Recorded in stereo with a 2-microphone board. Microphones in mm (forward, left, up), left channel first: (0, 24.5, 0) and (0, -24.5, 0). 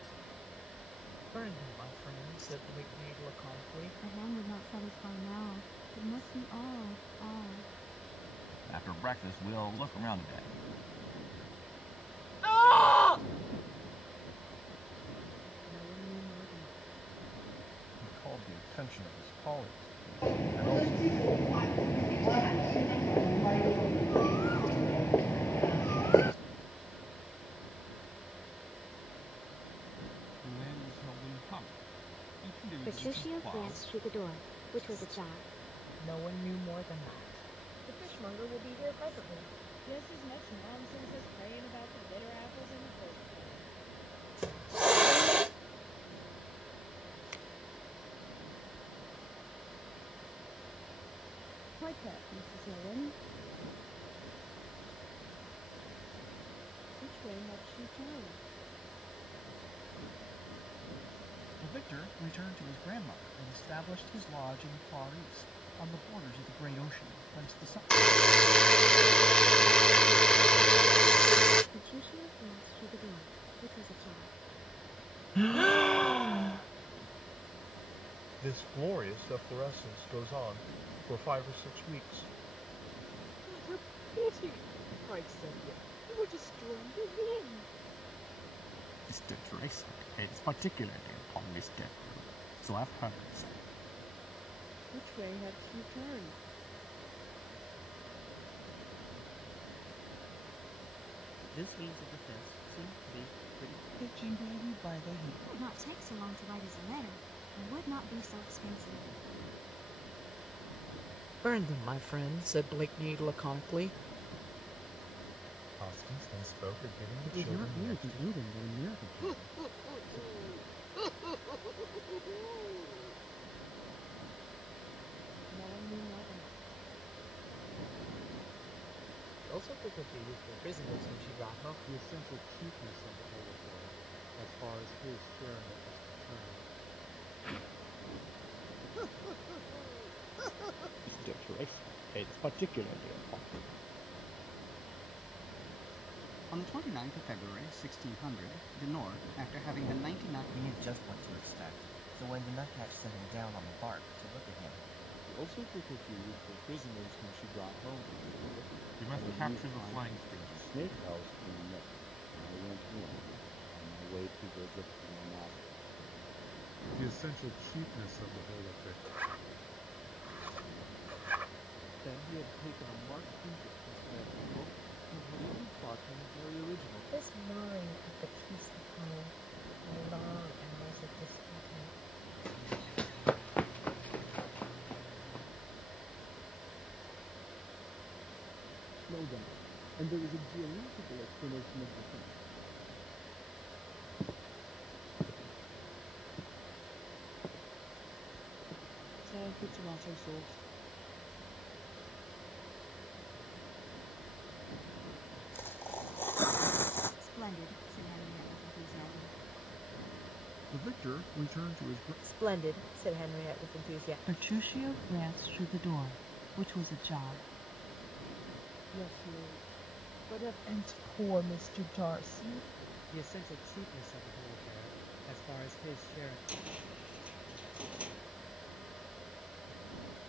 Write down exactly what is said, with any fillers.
Burn them, my friends, that make me look hungry. A hen would not satisfy now. It must be all, all. After breakfast, we'll look around a bit. Ah! He called the attention of his colleagues. And Bertuccio glanced through the door, which was ajar. No one knew more than that. The fishmonger will be here presently. Just as much nonsense as praying about the bitter apples in the pork pan. Like that, Missus Owen. Which way had she turned? The victor returned to his grandmother and established his lodge in the far east, on the borders of the great ocean, whence the sun... Bertuccio glanced through the door, which was ajar. This glorious efflorescence goes on for five or six weeks. What a pity! Cried Cynthia. You were destroying the ring. Mister Tracer is particularly upon this death room, so I've heard say. Which way had she turned? This means of the fest seemed to be pretty... Fetching baby by the heat. It would not take so long to write his letter, and would not be so expensive. Burn them, my friend, said Blakeney laconically. Constance then spoke of giving the it children... It was not news in England that America came. No one knew more than that. She also took her two youthful prisoners whom she brought home. The essential cheapness of the whole affair, as far as his share in it was concerned. Mister Tracer is particularly upon. On the twenty-ninth of February, sixteen hundred, De Noort, after having had ninety-nine... He knew just what to expect, so when the nuthatch set him down on the bark to look at him... He also took a few youthful prisoners whom she brought home. We must capture the flying stages. Snake House in the neck, and I went in, on my way to visit my master. The essential cheapness of the whole affair. Then he had taken a marked interest in Spanferno, and had even thought him very original. This marring of the peace of home by long hours of discontent. No doubt, and there is a geological explanation of the fact. Time for tomato sauce. Splendid, said Henriette with enthusiasm. The victor returned to his... Splendid, said Henriette with enthusiasm. Bertuccio glanced through the door, which was ajar. Yes, he is. But if... And poor Mister Darcy. The essential cheapness of the whole affair, as far as his share...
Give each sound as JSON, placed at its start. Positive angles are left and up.
{"t": 1.3, "sound": "a woman speaking", "side_deg": -10}
{"t": 4.0, "sound": "a woman speaking", "side_deg": 30}
{"t": 8.7, "sound": "a man speaking", "side_deg": 65}
{"t": 12.4, "sound": "a scream", "side_deg": 30}
{"t": 15.7, "sound": "a woman speaking", "side_deg": -30}
{"t": 18.0, "sound": "a man speaking", "side_deg": 30}
{"t": 20.2, "sound": "a bird", "side_deg": 55}
{"t": 30.4, "sound": "a man speaking", "side_deg": 10}
{"t": 32.9, "sound": "a woman speaking", "side_deg": 20}
{"t": 36.0, "sound": "a woman speaking", "side_deg": 45}
{"t": 37.9, "sound": "a woman speaking", "side_deg": -35}
{"t": 39.9, "sound": "a woman speaking", "side_deg": 55}
{"t": 44.4, "sound": "a hiss", "side_deg": -20}
{"t": 47.3, "sound": "a finger snap", "side_deg": -40}
{"t": 51.8, "sound": "a woman speaking", "side_deg": 10}
{"t": 57.0, "sound": "a woman speaking", "side_deg": 5}
{"t": 61.6, "sound": "a man speaking", "side_deg": 25}
{"t": 67.9, "sound": "a buzzer", "side_deg": 20}
{"t": 71.7, "sound": "a woman speaking", "side_deg": -30}
{"t": 75.3, "sound": "a gasp", "side_deg": 15}
{"t": 78.4, "sound": "a man speaking", "side_deg": -35}
{"t": 83.5, "sound": "a woman speaking", "side_deg": -5}
{"t": 89.1, "sound": "a man speaking", "side_deg": 70}
{"t": 94.9, "sound": "a woman speaking", "side_deg": -80}
{"t": 101.5, "sound": "a man speaking", "side_deg": 40}
{"t": 104.0, "sound": "a woman speaking", "side_deg": 0}
{"t": 105.4, "sound": "a woman speaking", "side_deg": -65}
{"t": 111.4, "sound": "a woman speaking", "side_deg": -20}
{"t": 115.8, "sound": "a man speaking", "side_deg": -50}
{"t": 117.2, "sound": "a man speaking", "side_deg": -30}
{"t": 119.2, "sound": "laughter", "side_deg": 5}
{"t": 125.5, "sound": "a woman speaking", "side_deg": -70}
{"t": 129.4, "sound": "a man speaking", "side_deg": -15}
{"t": 131.8, "sound": "a man speaking", "side_deg": -80}
{"t": 137.4, "sound": "a whoosh", "side_deg": 10}
{"t": 138.9, "sound": "laughter", "side_deg": -10}
{"t": 141.1, "sound": "a man speaking", "side_deg": 40}
{"t": 143.5, "sound": "a drawer", "side_deg": 10}
{"t": 146.5, "sound": "a man speaking", "side_deg": 0}
{"t": 150.5, "sound": "a man speaking", "side_deg": -40}
{"t": 155.3, "sound": "a man speaking", "side_deg": -10}
{"t": 159.0, "sound": "a man speaking", "side_deg": 0}
{"t": 160.6, "sound": "a man speaking", "side_deg": -45}
{"t": 166.9, "sound": "a man speaking", "side_deg": -80}
{"t": 169.1, "sound": "a zipper", "side_deg": -40}
{"t": 172.0, "sound": "a man speaking", "side_deg": 45}
{"t": 177.1, "sound": "a woman speaking", "side_deg": -45}
{"t": 182.4, "sound": "running footsteps", "side_deg": 20}
{"t": 189.1, "sound": "a man speaking", "side_deg": -80}
{"t": 194.2, "sound": "footsteps", "side_deg": -40}
{"t": 199.3, "sound": "a woman speaking", "side_deg": -10}
{"t": 205.6, "sound": "a dropped coin", "side_deg": 50}
{"t": 207.2, "sound": "a woman speaking", "side_deg": 65}
{"t": 210.7, "sound": "a man speaking", "side_deg": -75}
{"t": 212.2, "sound": "a woman speaking", "side_deg": -40}
{"t": 214.3, "sound": "a woman speaking", "side_deg": -40}
{"t": 218.9, "sound": "a woman speaking", "side_deg": 40}
{"t": 220.7, "sound": "a woman speaking", "side_deg": 20}
{"t": 223.1, "sound": "a man speaking", "side_deg": 65}
{"t": 226.5, "sound": "a cupboard door", "side_deg": -25}